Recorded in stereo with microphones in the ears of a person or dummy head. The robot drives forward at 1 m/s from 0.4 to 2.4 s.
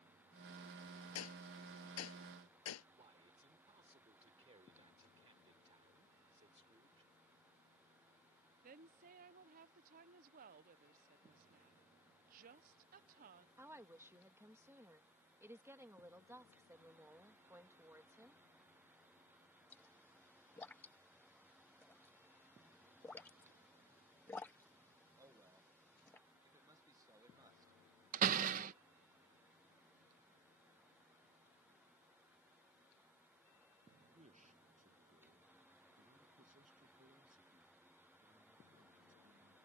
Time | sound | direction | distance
1.1 | a gunshot | 85° left | ?
3.0 | a man speaking | 25° right (ahead or behind) | ?
8.6 | a woman speaking | 50° right (ahead or behind) | ?
13.6 | a woman speaking | 10° right (ahead or behind) | ?
19.7 | a pop | 15° left (ahead or behind) | ?
25.2 | a man speaking | 20° right (ahead or behind) | ?
28.1 | a door slam | 45° right (ahead or behind) | ?
33.8 | a man speaking | 35° right (ahead or behind) | ?